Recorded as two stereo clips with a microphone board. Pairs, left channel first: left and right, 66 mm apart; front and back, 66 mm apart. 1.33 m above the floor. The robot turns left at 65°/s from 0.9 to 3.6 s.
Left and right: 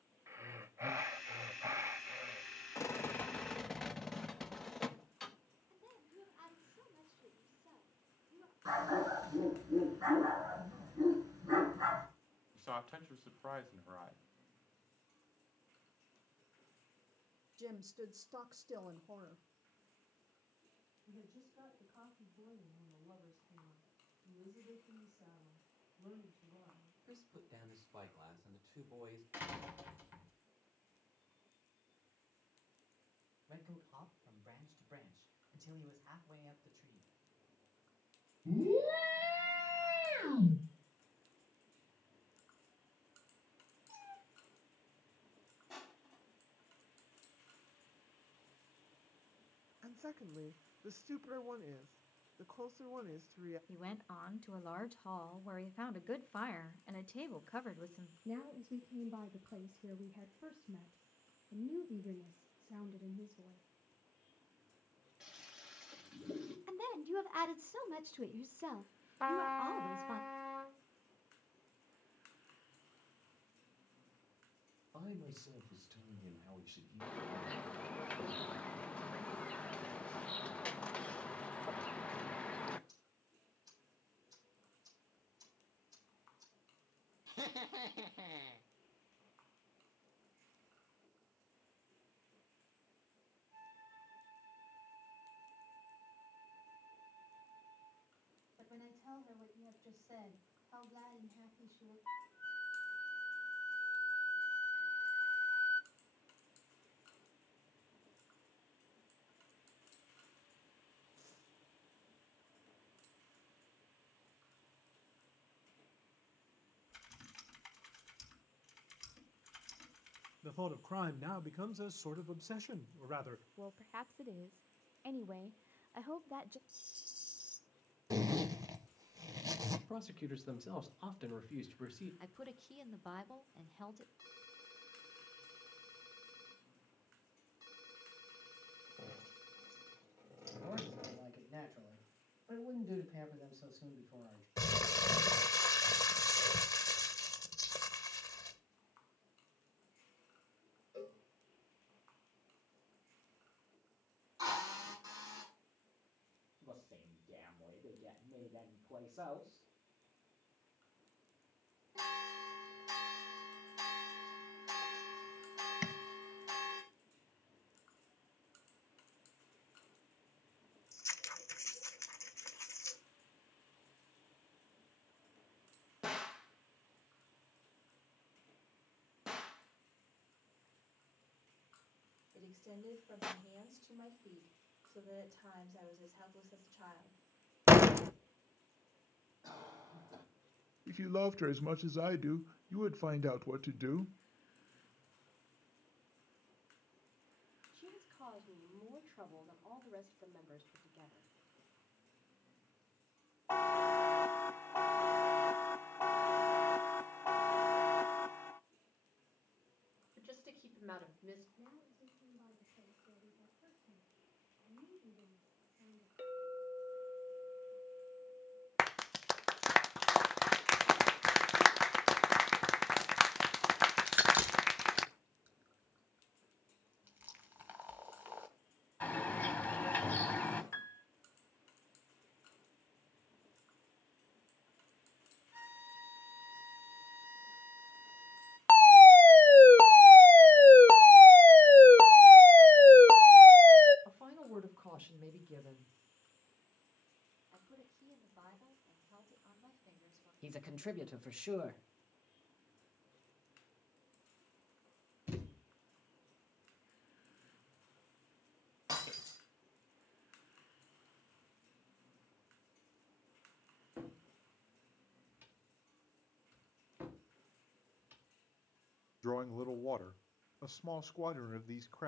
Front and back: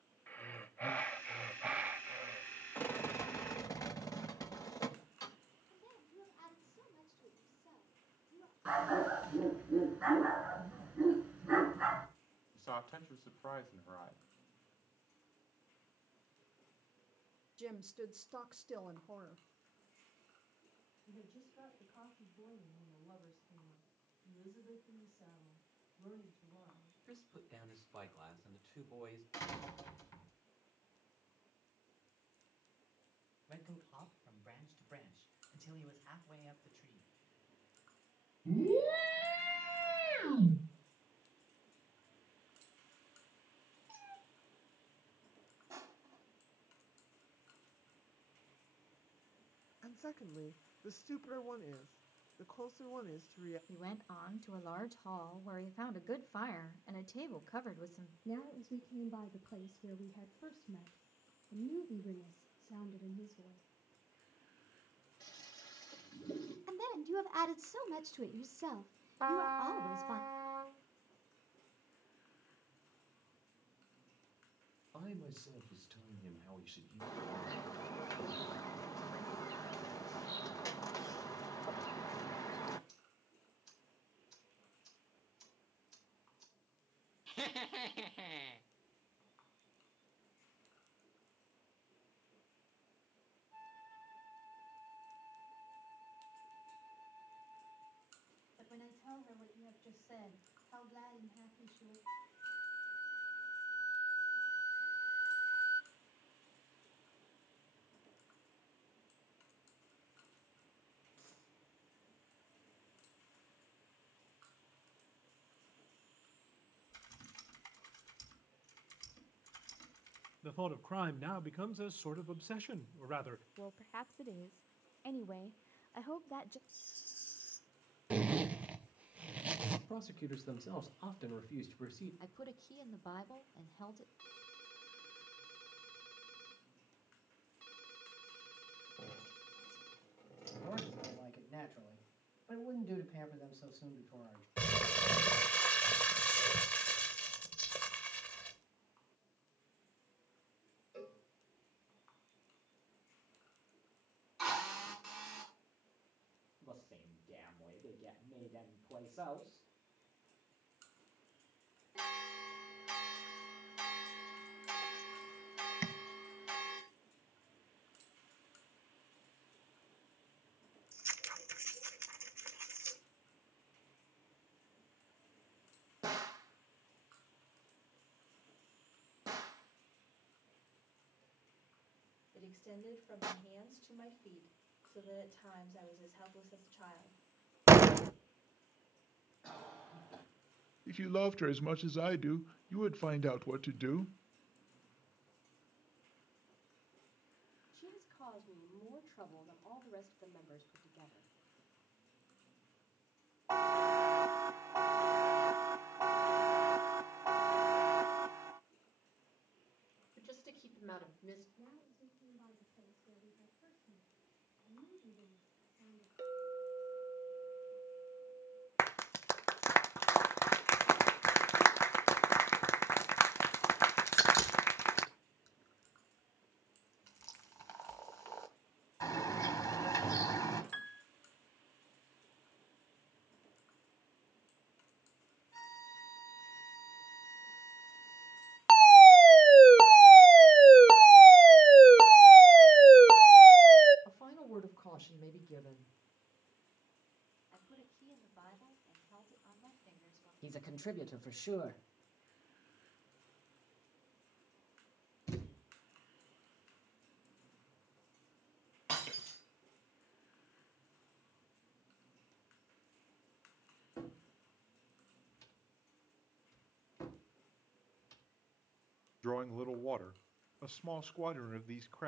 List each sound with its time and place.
0.3 s breathing: 55° right, 0.6 m; by 2.5 s 160° right, 0.6 m
2.8 s a rattle: 60° left, 1.1 m; by 5.4 s 5° left, 1.1 m
5.7 s a woman speaking: 20° right, 4.5 m
8.7 s a dog barking: 105° right, 6.5 m
12.6 s a man speaking: 15° right, 2 m
17.6 s a woman speaking: 100° right, 1.3 m
21.1 s a woman speaking: 95° right, 7.5 m
27.1 s a man speaking: 85° right, 5 m
29.3 s a door slam: 35° right, 3 m
33.5 s a man speaking: 85° right, 6.5 m
38.5 s a scream: 55° right, 8 m
43.9 s a cat meowing: 130° right, 1.6 m
45.7 s crushing: 175° right, 1.8 m
49.8 s a woman speaking: 45° right, 0.7 m
53.7 s a woman speaking: 20° left, 1.0 m
58.2 s a woman speaking: 20° right, 1.4 m
65.2 s a toilet flushing: 10° right, 2.5 m
66.7 s a woman speaking: 145° right, 1.2 m
69.2 s a trumpet: 170° right, 0.8 m
74.9 s a man speaking: 95° right, 5.5 m
77.0 s a bird: 20° left, 0.7 m
82.9 s ticking: 90° right, 7.5 m
87.3 s laughter: 85° right, 0.7 m
93.5 s a flute: 60° right, 9.5 m
98.6 s a woman speaking: 55° right, 9 m
102.1 s a flute: 30° left, 0.5 m
111.2 s a dropped coin: 60° right, 7 m
116.9 s typing on a keyboard: 5° right, 4 m
120.4 s a man speaking: 115° right, 0.9 m
123.6 s a woman speaking: 45° right, 0.6 m
126.7 s a rattle: 35° right, 0.6 m
128.1 s a zipper: 110° right, 0.9 m
129.9 s a man speaking: 10° right, 2 m
132.2 s a woman speaking: straight ahead, 1.1 m
134.2 s a ringtone: 65° right, 3 m
139.0 s dripping: 50° right, 6 m
140.5 s a man speaking: 60° right, 7 m
144.6 s crumpling: 65° left, 1.1 m
150.9 s a cowbell: 85° right, 4.5 m
154.4 s a drill: 90° right, 9 m
156.6 s a man speaking: 85° right, 3.5 m
161.9 s a bell: 100° right, 4.5 m
165.8 s tapping: 10° right, 1.5 m
170.9 s scissors: 130° left, 0.7 m
176.0 s a gunshot: 165° right, 0.9 m
182.3 s a woman speaking: 60° right, 5 m
187.7 s a door slam: 135° right, 0.6 m
189.4 s a cough: 75° right, 6 m
190.9 s a man speaking: 75° right, 0.6 m
197.7 s a woman speaking: 20° right, 3 m
203.5 s a buzzer: 140° left, 0.5 m
210.2 s a woman speaking: 30° right, 4.5 m
211.6 s a woman speaking: 55° right, 6 m
216.2 s a clink: 145° right, 1.4 m
218.8 s a clap: straight ahead, 0.5 m
224.1 s a crack: 35° right, 1.9 m
229.0 s a bird: 20° left, 4 m
230.7 s a piano: 55° left, 1.2 m
235.5 s a violin: 35° right, 1.2 m
238.7 s a fire alarm: 70° left, 0.8 m
244.1 s a woman speaking: 20° right, 2.5 m
247.5 s a woman speaking: 60° right, 4 m
250.4 s a man speaking: 15° right, 1.7 m
255.3 s a thud: 35° right, 3.5 m
258.9 s breaking glass: 70° right, 8.5 m
264.0 s a cupboard door: 30° right, 2 m
269.2 s a man speaking: 75° left, 0.7 m